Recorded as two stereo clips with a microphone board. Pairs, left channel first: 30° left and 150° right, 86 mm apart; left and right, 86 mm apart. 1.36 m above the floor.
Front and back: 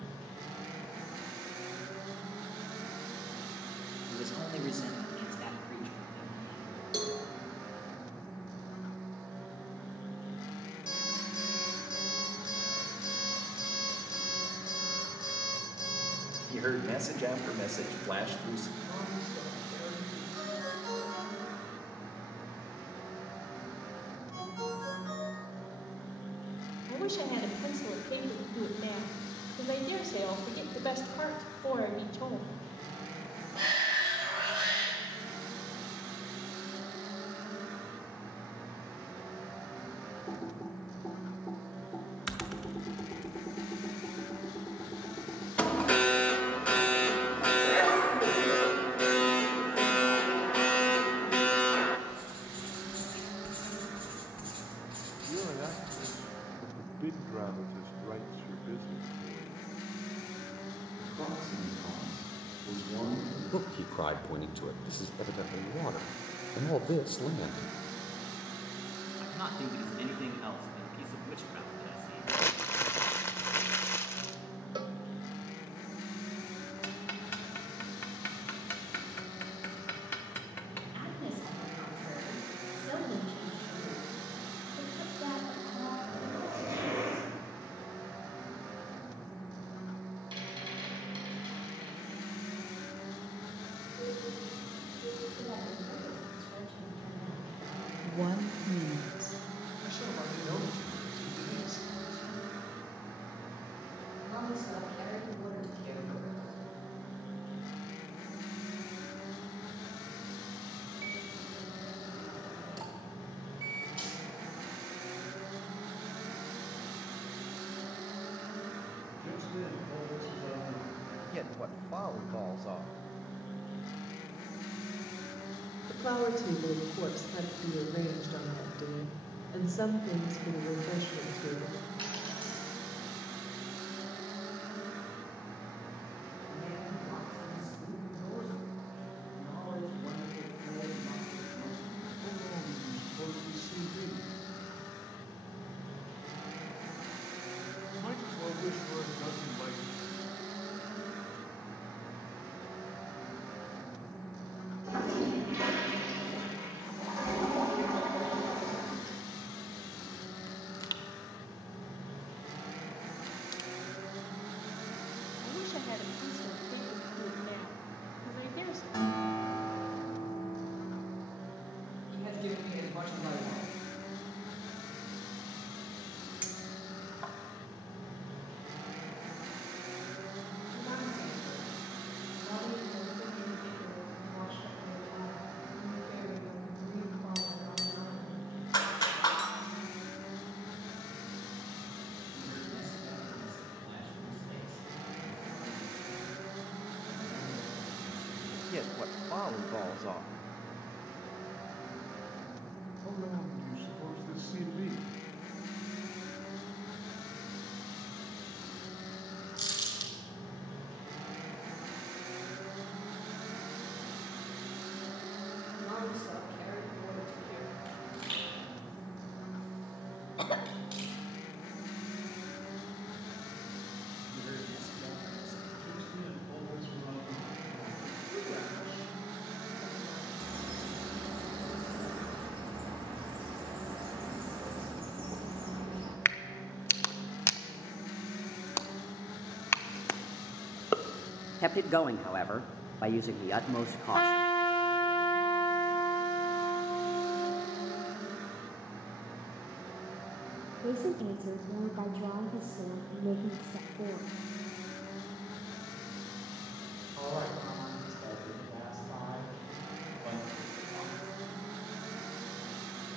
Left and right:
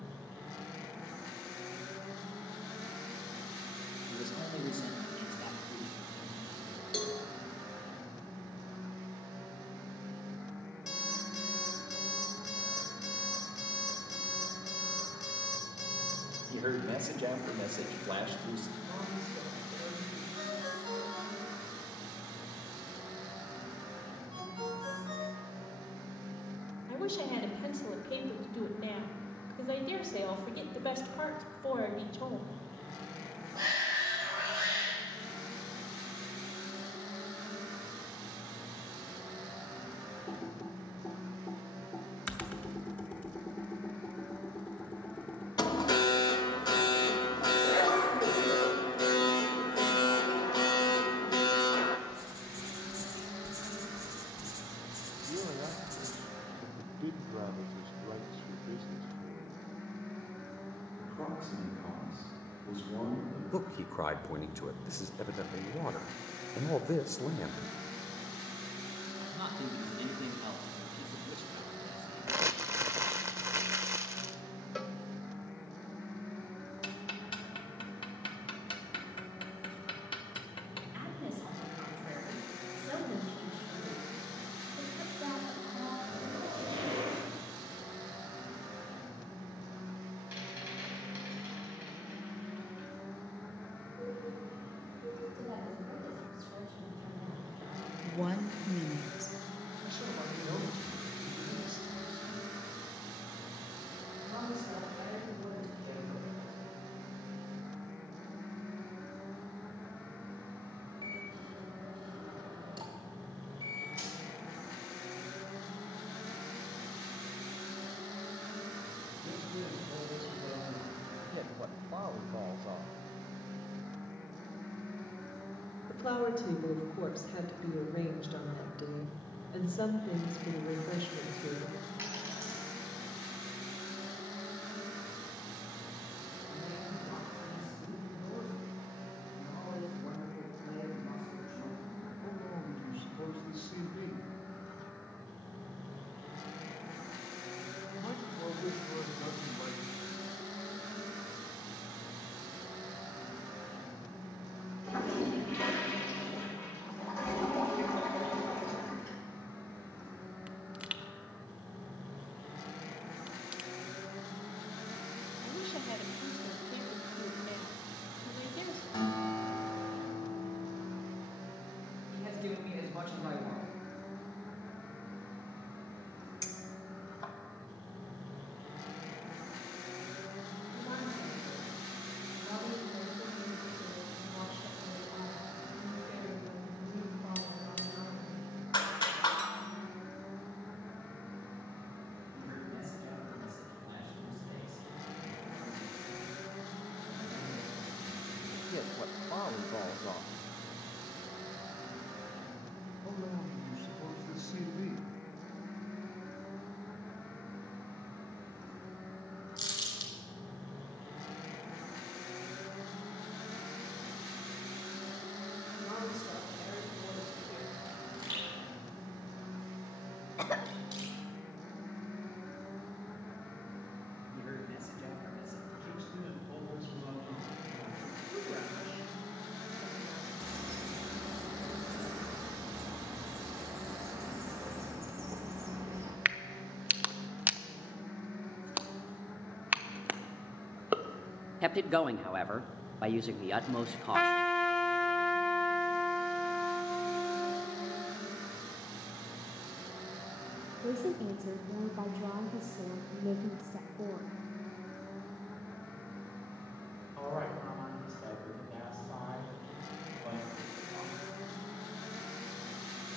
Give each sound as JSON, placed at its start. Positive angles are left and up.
{"t": 4.1, "sound": "a man speaking", "azimuth_deg": 135, "distance_m": 0.9}
{"t": 6.9, "sound": "a cowbell", "azimuth_deg": 170, "distance_m": 1.5}
{"t": 10.9, "sound": "an alarm clock", "azimuth_deg": -175, "distance_m": 4.0}
{"t": 16.5, "sound": "a man speaking", "azimuth_deg": -100, "distance_m": 1.7}
{"t": 18.8, "sound": "a woman speaking", "azimuth_deg": -150, "distance_m": 4.0}
{"t": 20.3, "sound": "a ringtone", "azimuth_deg": -105, "distance_m": 6.5}
{"t": 26.9, "sound": "a woman speaking", "azimuth_deg": 70, "distance_m": 2.0}
{"t": 33.5, "sound": "a shout", "azimuth_deg": -130, "distance_m": 4.5}
{"t": 40.3, "sound": "typing on a keyboard", "azimuth_deg": 115, "distance_m": 1.0}
{"t": 45.6, "sound": "an alarm", "azimuth_deg": 100, "distance_m": 0.8}
{"t": 52.1, "sound": "writing", "azimuth_deg": -135, "distance_m": 1.5}
{"t": 55.3, "sound": "a man speaking", "azimuth_deg": -90, "distance_m": 0.8}
{"t": 61.0, "sound": "a man speaking", "azimuth_deg": 155, "distance_m": 4.0}
{"t": 63.5, "sound": "a man speaking", "azimuth_deg": 35, "distance_m": 0.7}
{"t": 69.2, "sound": "a man speaking", "azimuth_deg": -85, "distance_m": 1.8}
{"t": 72.3, "sound": "crumpling", "azimuth_deg": -35, "distance_m": 0.6}
{"t": 74.8, "sound": "a cowbell", "azimuth_deg": 180, "distance_m": 0.7}
{"t": 76.8, "sound": "ticking", "azimuth_deg": 95, "distance_m": 1.2}
{"t": 80.9, "sound": "a woman speaking", "azimuth_deg": -160, "distance_m": 4.0}
{"t": 86.0, "sound": "a zipper", "azimuth_deg": -100, "distance_m": 3.5}
{"t": 90.3, "sound": "a rattle", "azimuth_deg": -160, "distance_m": 4.5}
{"t": 94.0, "sound": "a bird", "azimuth_deg": -145, "distance_m": 7.5}
{"t": 95.3, "sound": "a woman speaking", "azimuth_deg": -135, "distance_m": 7.0}
{"t": 98.0, "sound": "a woman speaking", "azimuth_deg": 180, "distance_m": 0.5}
{"t": 99.8, "sound": "a man speaking", "azimuth_deg": -110, "distance_m": 3.0}
{"t": 104.2, "sound": "a woman speaking", "azimuth_deg": -130, "distance_m": 6.5}
{"t": 111.0, "sound": "a microwave", "azimuth_deg": -110, "distance_m": 2.5}
{"t": 114.0, "sound": "a dropped coin", "azimuth_deg": -155, "distance_m": 3.5}
{"t": 119.1, "sound": "a man speaking", "azimuth_deg": -100, "distance_m": 5.0}
{"t": 121.3, "sound": "a man speaking", "azimuth_deg": -60, "distance_m": 0.8}
{"t": 125.9, "sound": "a woman speaking", "azimuth_deg": 80, "distance_m": 1.7}
{"t": 132.0, "sound": "a dropped coin", "azimuth_deg": -155, "distance_m": 4.0}
{"t": 136.5, "sound": "a man speaking", "azimuth_deg": 125, "distance_m": 2.0}
{"t": 142.2, "sound": "a man speaking", "azimuth_deg": 80, "distance_m": 1.8}
{"t": 147.9, "sound": "a man speaking", "azimuth_deg": 110, "distance_m": 1.5}
{"t": 154.8, "sound": "a toilet flushing", "azimuth_deg": 150, "distance_m": 2.5}
{"t": 160.5, "sound": "a pop", "azimuth_deg": -15, "distance_m": 0.6}
{"t": 165.4, "sound": "a woman speaking", "azimuth_deg": 85, "distance_m": 1.2}
{"t": 168.9, "sound": "a guitar", "azimuth_deg": 80, "distance_m": 3.5}
{"t": 172.1, "sound": "a man speaking", "azimuth_deg": -160, "distance_m": 3.0}
{"t": 176.4, "sound": "a clink", "azimuth_deg": 135, "distance_m": 1.5}
{"t": 180.7, "sound": "a woman speaking", "azimuth_deg": 85, "distance_m": 4.0}
{"t": 182.3, "sound": "a woman speaking", "azimuth_deg": -150, "distance_m": 5.5}
{"t": 187.3, "sound": "tapping", "azimuth_deg": 125, "distance_m": 1.2}
{"t": 188.7, "sound": "a clap", "azimuth_deg": 70, "distance_m": 3.5}
{"t": 192.3, "sound": "a man speaking", "azimuth_deg": -140, "distance_m": 8.5}
{"t": 198.7, "sound": "a man speaking", "azimuth_deg": 120, "distance_m": 0.7}
{"t": 203.0, "sound": "a man speaking", "azimuth_deg": 145, "distance_m": 1.5}
{"t": 209.6, "sound": "crumpling", "azimuth_deg": 65, "distance_m": 3.0}
{"t": 215.8, "sound": "a woman speaking", "azimuth_deg": 135, "distance_m": 5.0}
{"t": 217.8, "sound": "a pop", "azimuth_deg": -130, "distance_m": 7.5}
{"t": 220.4, "sound": "a cough", "azimuth_deg": 35, "distance_m": 0.9}
{"t": 224.3, "sound": "a man speaking", "azimuth_deg": 155, "distance_m": 1.8}
{"t": 225.7, "sound": "a man speaking", "azimuth_deg": -165, "distance_m": 4.5}
{"t": 228.2, "sound": "a woman speaking", "azimuth_deg": -175, "distance_m": 4.5}
{"t": 230.4, "sound": "a bird", "azimuth_deg": -150, "distance_m": 2.0}
{"t": 236.2, "sound": "a crack", "azimuth_deg": -25, "distance_m": 0.5}
{"t": 241.6, "sound": "a man speaking", "azimuth_deg": -15, "distance_m": 0.5}
{"t": 244.1, "sound": "a trumpet", "azimuth_deg": 10, "distance_m": 0.8}
{"t": 250.8, "sound": "a woman speaking", "azimuth_deg": -145, "distance_m": 0.9}
{"t": 257.2, "sound": "a woman speaking", "azimuth_deg": 170, "distance_m": 5.0}
{"t": 260.2, "sound": "a man speaking", "azimuth_deg": -140, "distance_m": 7.0}